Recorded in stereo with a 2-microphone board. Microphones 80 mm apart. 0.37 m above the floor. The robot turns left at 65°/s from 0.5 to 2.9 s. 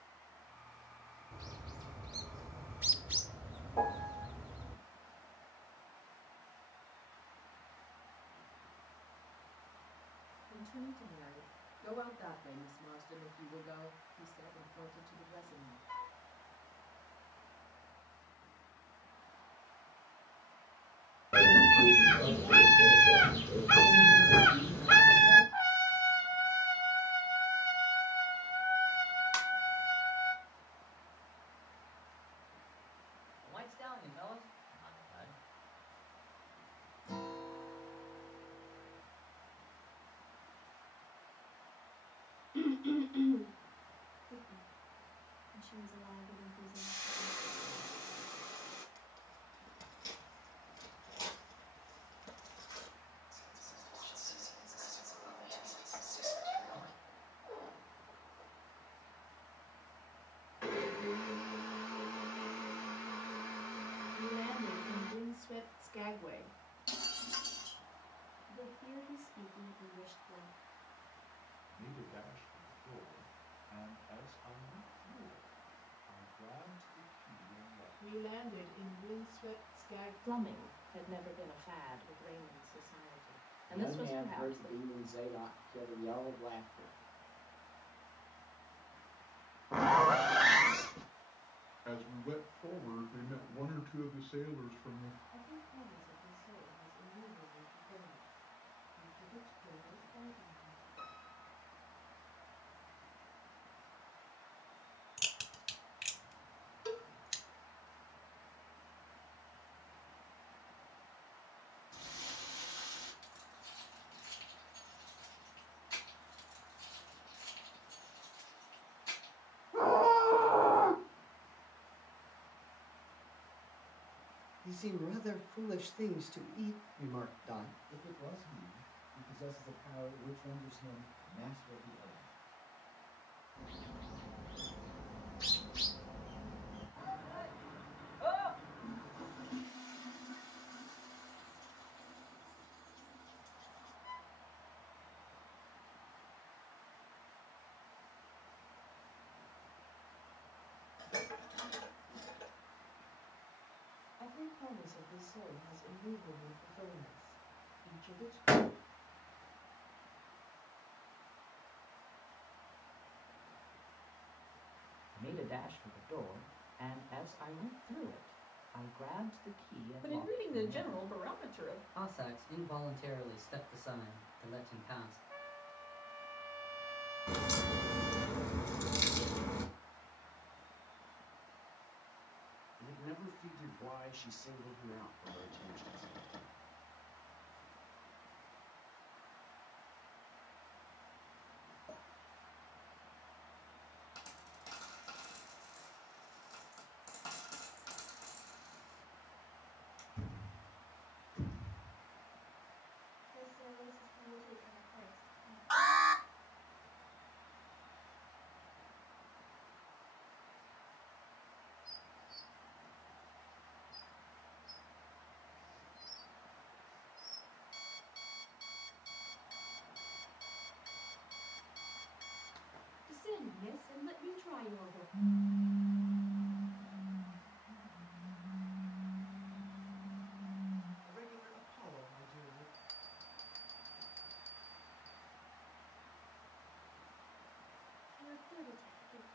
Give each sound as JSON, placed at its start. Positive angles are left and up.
{"t": 1.3, "sound": "a bird", "azimuth_deg": -50, "distance_m": 0.5}
{"t": 3.8, "sound": "a piano", "side_deg": 45, "distance_m": 0.6}
{"t": 10.5, "sound": "a woman speaking", "side_deg": 65, "distance_m": 3.0}
{"t": 15.9, "sound": "a flute", "side_deg": 40, "distance_m": 0.6}
{"t": 21.3, "sound": "a scream", "side_deg": 40, "distance_m": 1.6}
{"t": 25.5, "sound": "a trumpet", "side_deg": 55, "distance_m": 2.5}
{"t": 29.3, "sound": "a ringtone", "side_deg": 55, "distance_m": 1.5}
{"t": 33.4, "sound": "a man speaking", "side_deg": 20, "distance_m": 1.4}
{"t": 37.0, "sound": "a guitar", "side_deg": 55, "distance_m": 1.6}
{"t": 42.5, "sound": "throat clearing", "side_deg": 55, "distance_m": 1.9}
{"t": 44.3, "sound": "a woman speaking", "side_deg": 20, "distance_m": 1.2}
{"t": 46.7, "sound": "frying", "side_deg": 50, "distance_m": 1.5}
{"t": 49.0, "sound": "tearing paper", "side_deg": 70, "distance_m": 2.0}
{"t": 53.3, "sound": "whispering", "side_deg": 60, "distance_m": 2.5}
{"t": 55.9, "sound": "a squeak", "side_deg": 85, "distance_m": 3.0}
{"t": 60.6, "sound": "a blender", "side_deg": 25, "distance_m": 1.6}
{"t": 64.1, "sound": "a woman speaking", "side_deg": 35, "distance_m": 1.1}
{"t": 66.9, "sound": "breaking glass", "side_deg": 75, "distance_m": 2.5}
{"t": 68.5, "sound": "a woman speaking", "side_deg": 40, "distance_m": 2.0}
{"t": 71.7, "sound": "a man speaking", "side_deg": 15, "distance_m": 1.3}
{"t": 78.0, "sound": "a woman speaking", "side_deg": 70, "distance_m": 3.5}
{"t": 80.2, "sound": "a woman speaking", "side_deg": -20, "distance_m": 0.8}
{"t": 83.7, "sound": "a man speaking", "side_deg": 65, "distance_m": 2.5}
{"t": 89.7, "sound": "a zipper", "side_deg": 0, "distance_m": 0.6}
{"t": 91.8, "sound": "a man speaking", "side_deg": 15, "distance_m": 0.9}
{"t": 95.3, "sound": "a woman speaking", "side_deg": 50, "distance_m": 2.0}
{"t": 101.0, "sound": "a piano", "side_deg": 75, "distance_m": 2.5}
{"t": 105.2, "sound": "a crack", "side_deg": 0, "distance_m": 1.0}
{"t": 106.8, "sound": "a cowbell", "side_deg": 65, "distance_m": 0.7}
{"t": 111.9, "sound": "crumpling", "side_deg": 70, "distance_m": 3.0}
{"t": 113.2, "sound": "keys jangling", "side_deg": 65, "distance_m": 2.0}
{"t": 119.7, "sound": "a scream", "side_deg": 55, "distance_m": 2.5}
{"t": 124.6, "sound": "a man speaking", "side_deg": 5, "distance_m": 1.0}
{"t": 127.9, "sound": "a man speaking", "side_deg": 40, "distance_m": 1.2}
{"t": 133.6, "sound": "a bird", "side_deg": 85, "distance_m": 3.0}
{"t": 137.0, "sound": "a shout", "side_deg": 20, "distance_m": 0.9}
{"t": 138.8, "sound": "a toilet flushing", "side_deg": 80, "distance_m": 3.0}
{"t": 144.0, "sound": "a violin", "side_deg": 40, "distance_m": 0.8}
{"t": 151.0, "sound": "dishes clattering", "side_deg": 70, "distance_m": 3.0}
{"t": 154.2, "sound": "a woman speaking", "side_deg": 55, "distance_m": 1.9}
{"t": 158.5, "sound": "a door slam", "side_deg": 20, "distance_m": 1.6}
{"t": 165.2, "sound": "a man speaking", "side_deg": -25, "distance_m": 0.9}
{"t": 170.0, "sound": "a woman speaking", "side_deg": 30, "distance_m": 1.0}
{"t": 171.9, "sound": "a man speaking", "side_deg": 30, "distance_m": 1.2}
{"t": 175.3, "sound": "a trumpet", "side_deg": -30, "distance_m": 0.5}
{"t": 177.3, "sound": "a crack", "side_deg": 45, "distance_m": 0.7}
{"t": 182.8, "sound": "a man speaking", "side_deg": 45, "distance_m": 1.0}
{"t": 185.3, "sound": "a cupboard door", "side_deg": 85, "distance_m": 3.0}
{"t": 191.9, "sound": "a clink", "side_deg": 75, "distance_m": 1.2}
{"t": 194.2, "sound": "a dropped coin", "side_deg": 75, "distance_m": 1.9}
{"t": 200.2, "sound": "a thud", "side_deg": 45, "distance_m": 0.8}
{"t": 203.3, "sound": "a woman speaking", "side_deg": 65, "distance_m": 3.0}
{"t": 205.7, "sound": "an alarm", "side_deg": 5, "distance_m": 1.3}
{"t": 211.8, "sound": "dishes clattering", "side_deg": 75, "distance_m": 2.5}
{"t": 217.7, "sound": "an alarm clock", "side_deg": 65, "distance_m": 0.7}
{"t": 223.1, "sound": "a woman speaking", "side_deg": 10, "distance_m": 1.4}
{"t": 225.1, "sound": "a pop", "side_deg": 5, "distance_m": 1.6}
{"t": 231.1, "sound": "a man speaking", "side_deg": 5, "distance_m": 1.3}
{"t": 232.7, "sound": "a bell", "side_deg": 30, "distance_m": 0.7}
{"t": 238.2, "sound": "a woman speaking", "side_deg": 10, "distance_m": 1.4}